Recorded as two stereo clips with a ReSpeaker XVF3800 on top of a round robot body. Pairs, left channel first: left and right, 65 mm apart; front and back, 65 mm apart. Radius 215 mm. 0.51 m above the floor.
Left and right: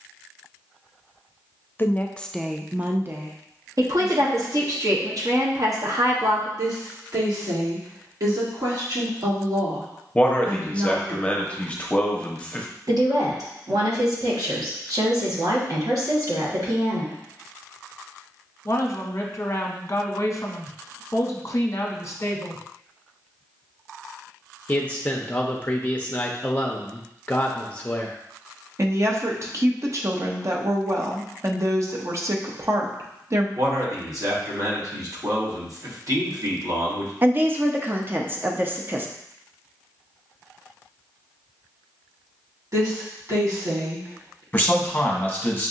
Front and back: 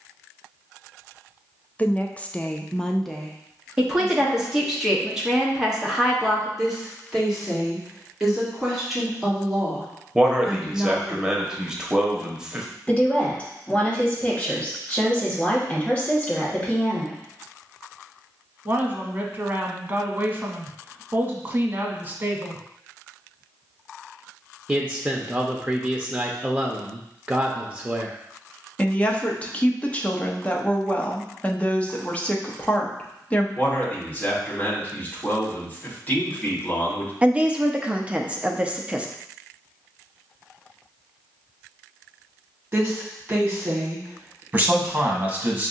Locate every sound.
1.8 s a woman speaking: 55° left, 0.8 m; by 4.8 s 100° right, 1.4 m
3.8 s a woman speaking: 100° right, 1.4 m
6.6 s a woman speaking: 95° right, 2.5 m
10.2 s a man speaking: 120° left, 1.1 m
12.9 s a woman speaking: 70° right, 2.5 m
18.6 s a woman speaking: 130° left, 1.0 m
24.7 s a man speaking: 135° left, 0.8 m
28.8 s a woman speaking: 65° right, 1.0 m
33.6 s a man speaking: 65° right, 1.9 m
37.2 s a woman speaking: 120° right, 0.9 m
42.7 s a woman speaking: 125° right, 2 m
44.5 s a man speaking: 140° left, 1.4 m